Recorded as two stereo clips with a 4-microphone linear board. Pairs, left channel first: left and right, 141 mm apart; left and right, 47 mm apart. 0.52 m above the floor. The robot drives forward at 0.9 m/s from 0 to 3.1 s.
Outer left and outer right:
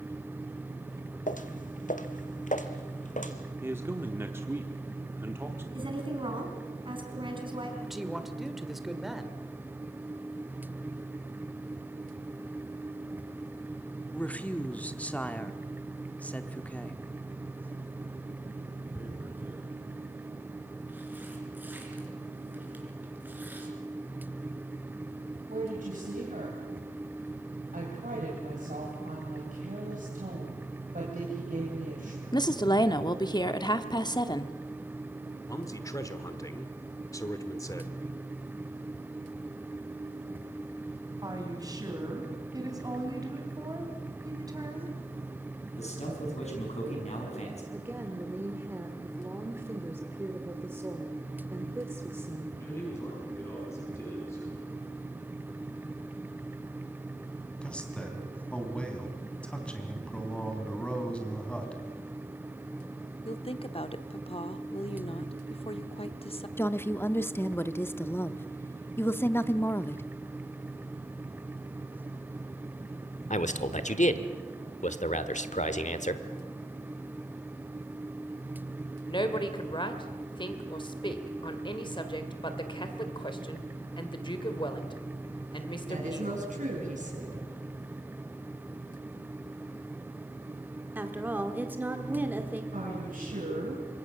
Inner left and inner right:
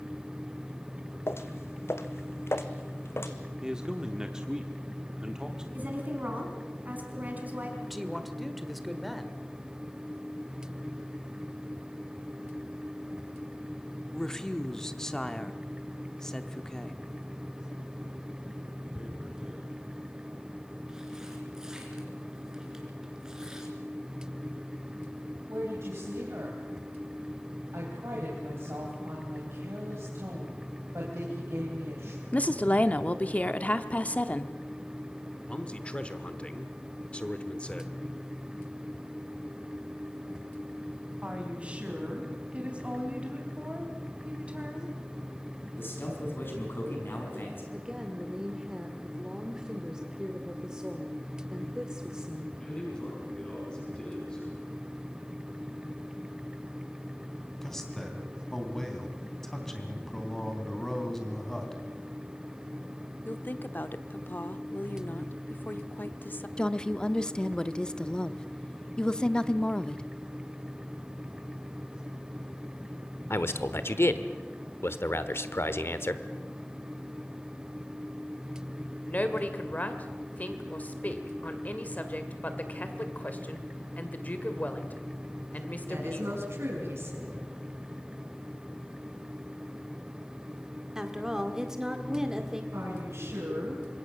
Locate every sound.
1.3 s footsteps: 65° left (ahead or behind), 1.1 m
3.6 s a man speaking: 15° right (ahead or behind), 1.1 m
5.7 s a woman speaking: 35° right (ahead or behind), 4 m
7.8 s a man speaking: centre (ahead or behind), 1.6 m
14.1 s a woman speaking: 10° left (ahead or behind), 1.1 m
18.9 s tearing paper: 15° right (ahead or behind), 3.5 m
25.5 s a woman speaking: 70° right (ahead or behind), 3.5 m
32.3 s a woman speaking: 30° left (ahead or behind), 0.9 m
35.5 s a man speaking: 25° left (ahead or behind), 1.1 m
41.2 s a woman speaking: 25° right (ahead or behind), 4 m
45.8 s a man speaking: 50° left (ahead or behind), 5.5 m
47.7 s a woman speaking: 15° right (ahead or behind), 1.4 m
52.6 s a man speaking: 20° left (ahead or behind), 5.5 m
57.6 s a man speaking: 10° left (ahead or behind), 3 m
63.2 s a woman speaking: 45° left (ahead or behind), 0.9 m
66.6 s a woman speaking: 15° left (ahead or behind), 0.6 m
73.3 s a man speaking: 60° left (ahead or behind), 1.2 m
79.1 s a woman speaking: 35° left (ahead or behind), 2 m
85.9 s a woman speaking: 65° right (ahead or behind), 5 m
91.0 s a woman speaking: 15° right (ahead or behind), 1.6 m
92.7 s a woman speaking: 80° right, 8 m